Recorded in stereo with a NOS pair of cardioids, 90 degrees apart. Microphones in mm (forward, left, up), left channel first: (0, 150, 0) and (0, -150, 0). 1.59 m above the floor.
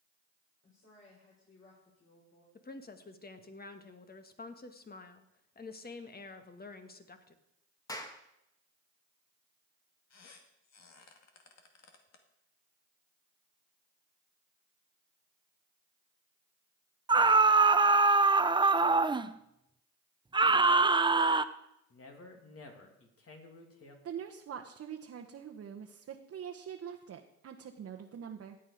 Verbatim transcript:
I'm sorry I had to be rough with you, Opal. The princess was dancing round him with a responsive smile and the same air of alluring seductive. Ah! Ah! Never, never eat kangaroo tail. The nurse watched her return to her room as swiftly as she had left it and took note of the number.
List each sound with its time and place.
0.6 s a woman speaking: 40° left, 5.5 m
2.5 s a woman speaking: 30° left, 1.7 m
7.9 s a clap: 10° left, 1.7 m
10.1 s a squeak: 60° left, 2 m
17.1 s a scream: 15° right, 1.0 m
21.9 s a man speaking: 50° left, 3 m
24.1 s a woman speaking: 55° right, 1.3 m